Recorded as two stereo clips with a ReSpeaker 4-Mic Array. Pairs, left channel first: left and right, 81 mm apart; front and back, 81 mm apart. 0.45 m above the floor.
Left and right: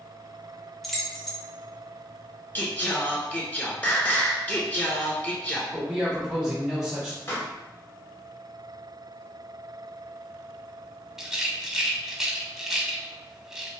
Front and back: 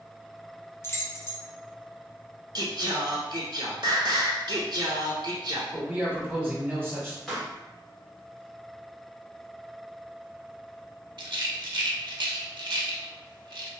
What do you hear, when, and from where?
0.8 s keys jangling: 5° left, 0.6 m
2.5 s singing: 160° left, 0.8 m
5.7 s a man speaking: 160° right, 1.3 m
7.3 s a pop: 85° left, 1.1 m
11.2 s a rattle: 170° right, 0.5 m